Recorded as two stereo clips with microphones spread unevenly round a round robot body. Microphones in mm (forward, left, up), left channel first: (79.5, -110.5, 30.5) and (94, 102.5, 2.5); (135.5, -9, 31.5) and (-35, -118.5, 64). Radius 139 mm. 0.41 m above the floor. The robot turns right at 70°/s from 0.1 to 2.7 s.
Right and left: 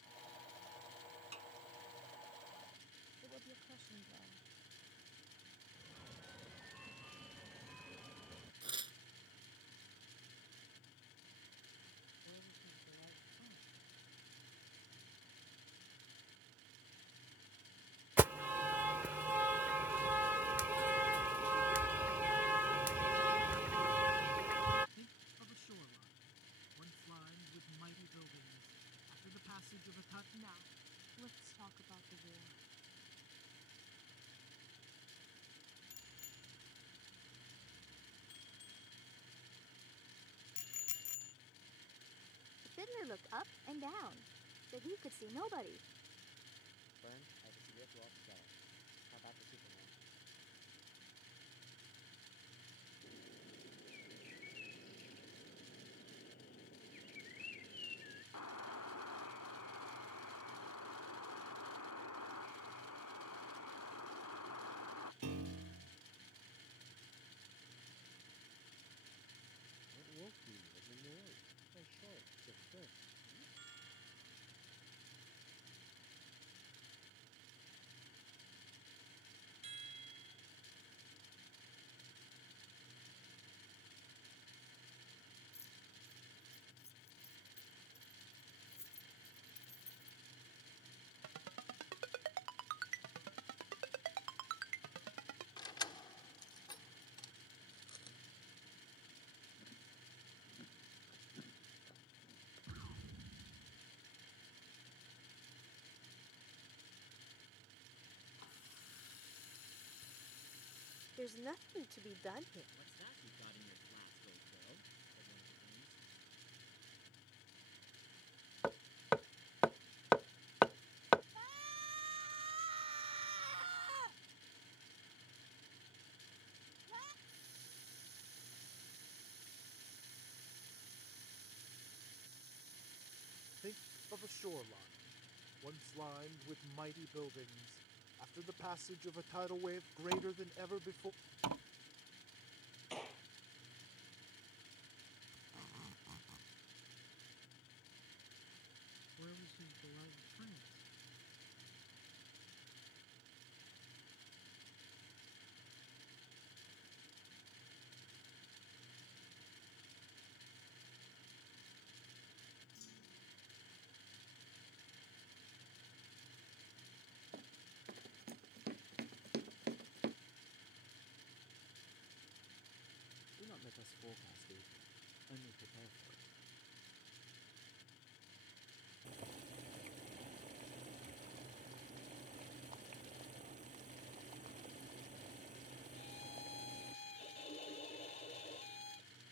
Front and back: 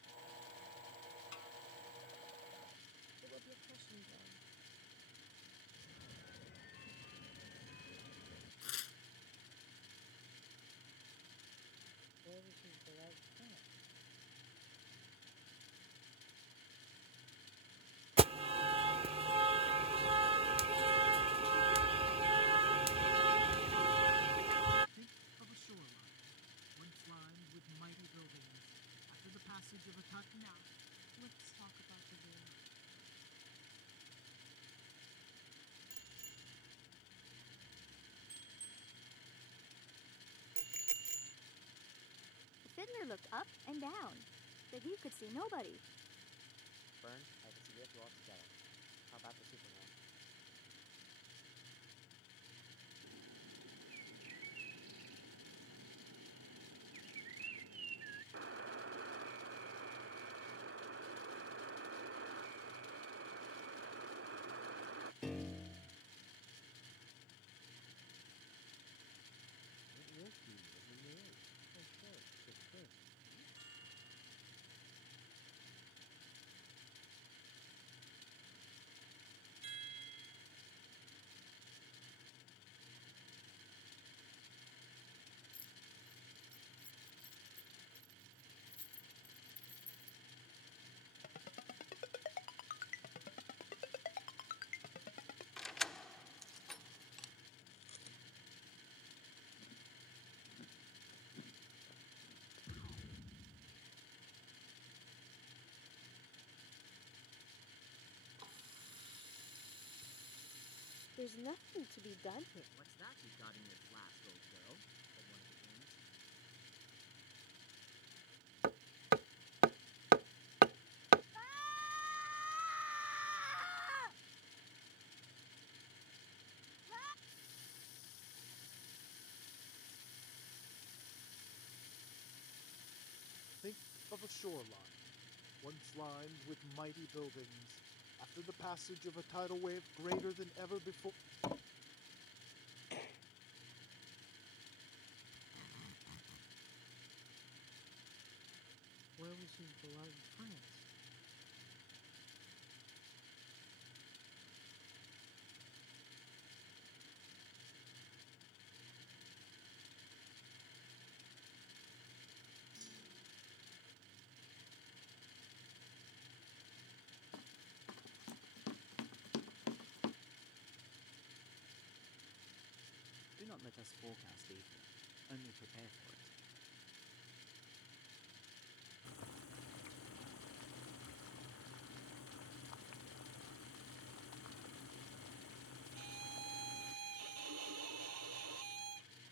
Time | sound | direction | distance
1.3 | a snare drum | 25° left | ?
3.2 | a woman speaking | 160° left | ?
5.7 | a phone ringing | 5° right | ?
8.6 | tearing paper | 15° left | ?
12.2 | a man speaking | 90° right | ?
18.2 | an alarm | 155° left | ?
25.0 | a man speaking | 125° right | ?
30.3 | a woman speaking | 10° left | ?
35.9 | a bicycle bell | 100° right | ?
42.6 | a woman speaking | 60° left | ?
47.0 | a man speaking | 40° right | ?
53.0 | a bird | 155° right | ?
58.3 | a buzzer | 125° right | ?
65.2 | a piano | 125° left | ?
69.9 | a man speaking | 10° right | ?
73.6 | a chime | 135° left | ?
79.6 | a chime | 145° left | ?
85.5 | keys jangling | 35° right | ?
91.2 | a ringtone | 85° left | ?
95.6 | keys jangling | 30° right | ?
97.6 | chewing | 25° right | ?
102.7 | an explosion | 105° left | ?
108.4 | a running tap | 80° right | ?
111.2 | a woman speaking | 5° left | ?
112.7 | a man speaking | 40° right | ?
118.6 | hammering | 175° left | ?
121.3 | a shout | 120° left | ?
127.2 | a running tap | 45° left | ?
133.6 | a man speaking | 45° left | ?
140.1 | hammering | 110° left | ?
142.9 | a gunshot | 5° right | ?
145.3 | tape being pulled | 10° left | ?
149.2 | a man speaking | 75° right | ?
162.8 | a clunk | 80° right | ?
167.3 | running footsteps | 40° left | ?
173.4 | a man speaking | 40° right | ?
179.1 | boiling | 30° left | ?
185.9 | a violin | 160° right | ?